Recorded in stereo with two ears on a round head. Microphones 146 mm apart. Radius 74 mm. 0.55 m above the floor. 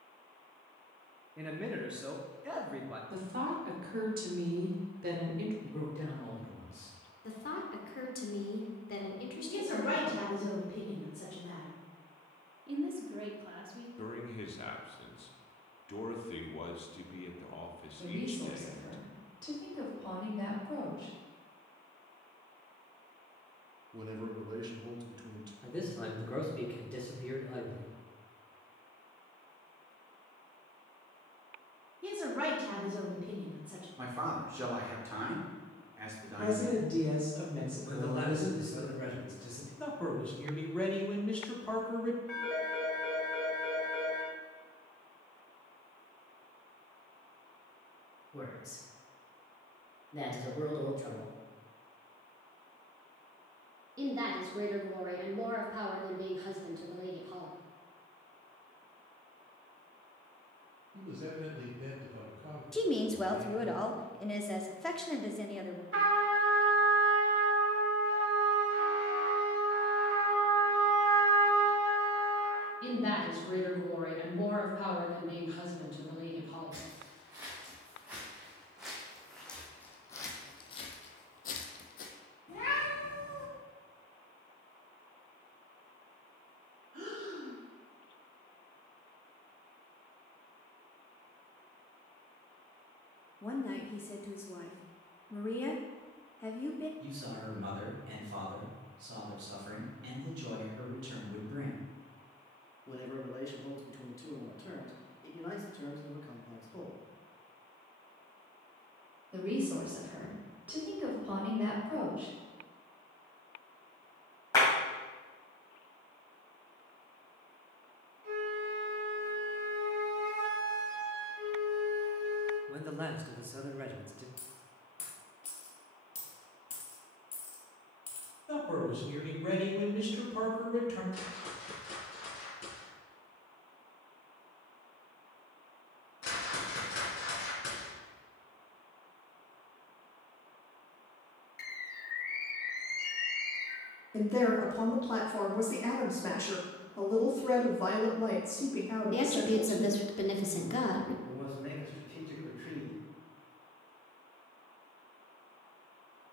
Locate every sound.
1.4 s a man speaking: 5° right (ahead or behind), 0.7 m
3.1 s a woman speaking: 60° right (ahead or behind), 1.3 m
5.6 s a man speaking: 20° left (ahead or behind), 1.1 m
7.2 s a woman speaking: 60° left (ahead or behind), 1.2 m
9.5 s a woman speaking: 65° left (ahead or behind), 1.5 m
12.7 s a woman speaking: 35° right (ahead or behind), 1.0 m
14.0 s a man speaking: 40° left (ahead or behind), 0.8 m
18.0 s a woman speaking: 30° left (ahead or behind), 2.5 m
23.9 s a man speaking: 25° right (ahead or behind), 0.9 m
25.6 s a man speaking: 10° left (ahead or behind), 1.2 m
32.0 s a woman speaking: 10° right (ahead or behind), 1.2 m
34.0 s a man speaking: 20° right (ahead or behind), 1.4 m
36.4 s a woman speaking: 10° left (ahead or behind), 1.9 m
37.8 s a man speaking: 25° left (ahead or behind), 3 m
39.8 s a man speaking: 10° left (ahead or behind), 1.1 m
42.3 s a phone ringing: 5° left (ahead or behind), 2 m
48.3 s a man speaking: 20° left (ahead or behind), 1.7 m
54.0 s a woman speaking: 20° right (ahead or behind), 0.8 m
60.9 s a man speaking: 45° right (ahead or behind), 1.7 m
62.7 s a woman speaking: 5° left (ahead or behind), 0.7 m
65.9 s a trumpet: 75° right (ahead or behind), 1.3 m
72.8 s a woman speaking: 35° left (ahead or behind), 3 m
76.7 s footsteps: 15° right (ahead or behind), 2.5 m; by 82.2 s 60° left (ahead or behind), 1.0 m
82.5 s a cat meowing: 50° left (ahead or behind), 2.5 m
86.9 s breathing: 50° right (ahead or behind), 2.5 m
93.4 s a woman speaking: 15° left (ahead or behind), 0.6 m
97.0 s a man speaking: 75° right (ahead or behind), 2.5 m
102.9 s a man speaking: 20° left (ahead or behind), 1.2 m
109.3 s a woman speaking: 10° right (ahead or behind), 2 m
114.5 s a clap: 20° left (ahead or behind), 3 m
118.2 s a flute: 50° right (ahead or behind), 2 m
122.7 s a man speaking: 10° right (ahead or behind), 0.7 m
124.4 s a dropped coin: 45° left (ahead or behind), 2.0 m
128.5 s a man speaking: 50° left (ahead or behind), 2.5 m
131.1 s a whoosh: 40° left (ahead or behind), 2.5 m
136.2 s a whoosh: 80° left, 2.5 m
141.6 s a bird: 60° left (ahead or behind), 0.6 m
144.1 s a woman speaking: 20° left (ahead or behind), 1.0 m
149.1 s a woman speaking: 40° left (ahead or behind), 0.9 m
151.2 s a man speaking: 10° left (ahead or behind), 2 m